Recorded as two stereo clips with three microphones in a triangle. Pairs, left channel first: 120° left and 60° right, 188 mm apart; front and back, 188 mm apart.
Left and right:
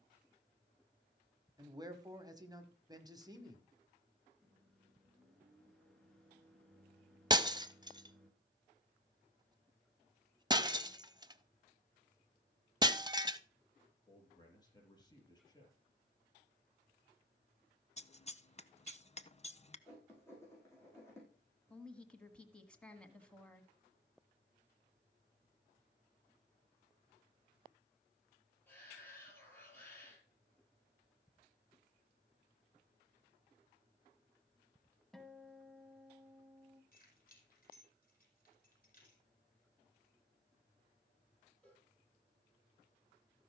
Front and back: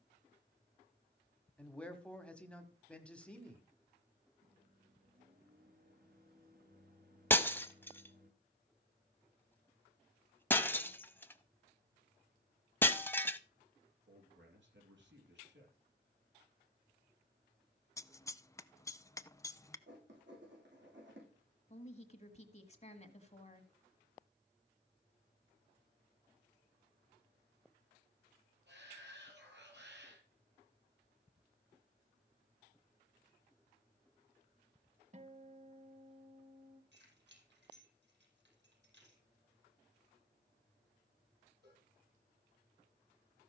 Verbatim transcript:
And wherefore has he not been to see me? Old Grannis had received a check. Only he could repeat the experiment before.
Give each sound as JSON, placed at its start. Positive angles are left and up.
{"t": 1.6, "sound": "a man speaking", "azimuth_deg": -75, "distance_m": 1.4}
{"t": 4.4, "sound": "a microwave", "azimuth_deg": -155, "distance_m": 2.5}
{"t": 7.3, "sound": "breaking glass", "azimuth_deg": -60, "distance_m": 0.7}
{"t": 14.1, "sound": "a man speaking", "azimuth_deg": -170, "distance_m": 5.0}
{"t": 18.0, "sound": "scissors", "azimuth_deg": 75, "distance_m": 0.5}
{"t": 19.9, "sound": "writing", "azimuth_deg": -165, "distance_m": 6.5}
{"t": 21.7, "sound": "a woman speaking", "azimuth_deg": 40, "distance_m": 1.7}
{"t": 28.7, "sound": "a shout", "azimuth_deg": -160, "distance_m": 5.5}
{"t": 35.1, "sound": "a guitar", "azimuth_deg": -150, "distance_m": 0.8}
{"t": 36.9, "sound": "keys jangling", "azimuth_deg": 160, "distance_m": 5.0}
{"t": 41.6, "sound": "a cowbell", "azimuth_deg": -155, "distance_m": 5.5}